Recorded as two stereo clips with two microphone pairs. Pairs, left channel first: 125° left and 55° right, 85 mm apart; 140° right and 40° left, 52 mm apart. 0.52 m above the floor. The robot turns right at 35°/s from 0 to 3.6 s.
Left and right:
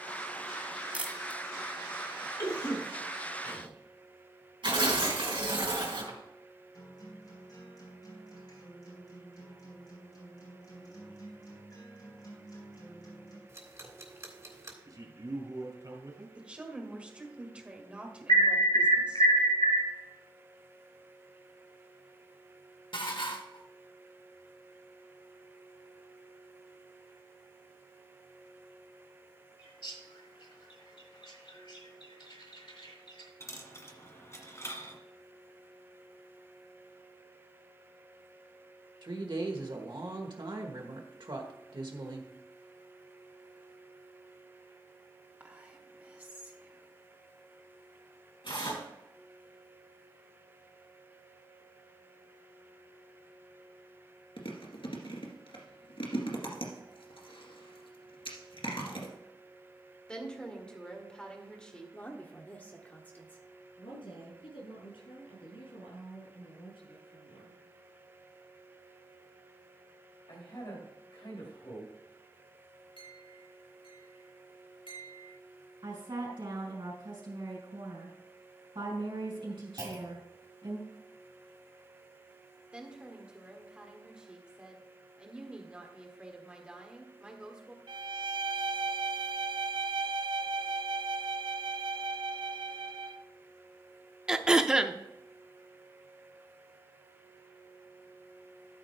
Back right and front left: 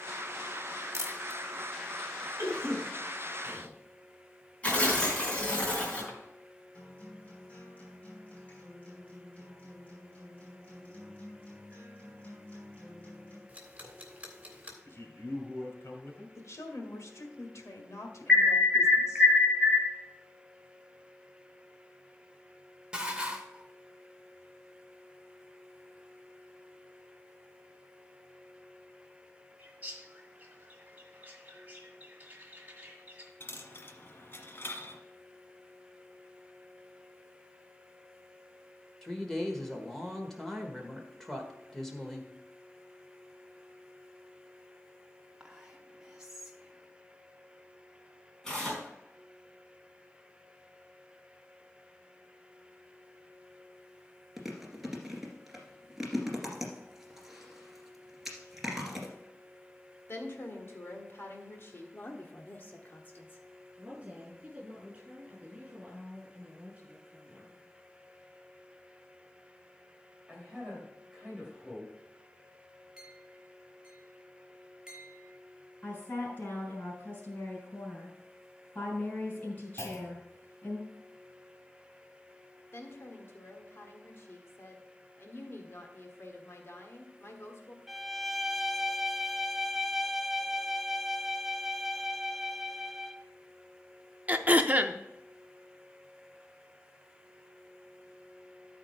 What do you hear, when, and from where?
0.9 s a camera shutter: 15° left, 1.6 m; by 1.4 s 30° left, 1.6 m
2.4 s a cough: 75° left, 4 m; by 3.7 s 115° left, 4 m
4.6 s tearing paper: 75° right, 3 m
6.7 s a guitar: 160° left, 4.5 m
13.5 s ticking: 15° right, 1.8 m
14.8 s a man speaking: 100° right, 2.5 m
16.4 s a woman speaking: 135° right, 1.8 m
18.3 s an alarm: 115° left, 3.5 m
22.9 s dishes clattering: 110° left, 1.1 m
29.6 s a bird: 100° left, 1.9 m
33.4 s a dropped coin: straight behind, 1.3 m
39.0 s a woman speaking: 55° right, 1.5 m
45.4 s whispering: 20° right, 0.8 m
48.4 s tearing paper: 140° left, 5 m
54.4 s chewing: 125° left, 2 m
60.1 s a woman speaking: 160° right, 1.8 m
61.9 s a woman speaking: 175° right, 0.9 m
63.8 s a woman speaking: 110° left, 5.5 m
70.3 s a man speaking: 125° left, 3 m
73.0 s a clink: 120° left, 5.5 m
75.8 s a woman speaking: 85° right, 4 m
79.8 s a clunk: 110° right, 1.6 m
82.7 s a woman speaking: 135° right, 1.5 m
87.9 s a violin: 50° right, 0.9 m
94.3 s throat clearing: 15° left, 0.6 m